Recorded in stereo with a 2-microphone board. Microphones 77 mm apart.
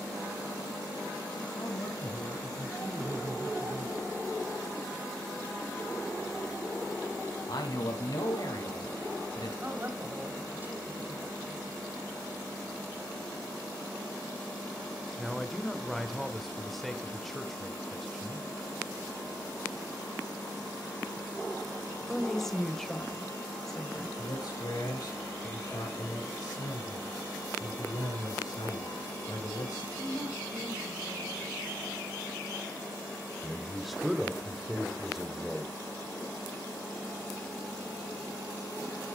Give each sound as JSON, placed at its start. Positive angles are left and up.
{"t": 1.6, "sound": "a man speaking", "side_deg": 60, "distance_m": 5.5}
{"t": 7.5, "sound": "a man speaking", "side_deg": 65, "distance_m": 2.0}
{"t": 9.6, "sound": "a man speaking", "side_deg": -25, "distance_m": 2.0}
{"t": 15.2, "sound": "a man speaking", "side_deg": 0, "distance_m": 0.9}
{"t": 22.1, "sound": "a woman speaking", "side_deg": 5, "distance_m": 1.3}
{"t": 24.2, "sound": "a man speaking", "side_deg": 60, "distance_m": 5.5}
{"t": 30.0, "sound": "a woman speaking", "side_deg": 60, "distance_m": 5.0}
{"t": 33.4, "sound": "a man speaking", "side_deg": 0, "distance_m": 1.1}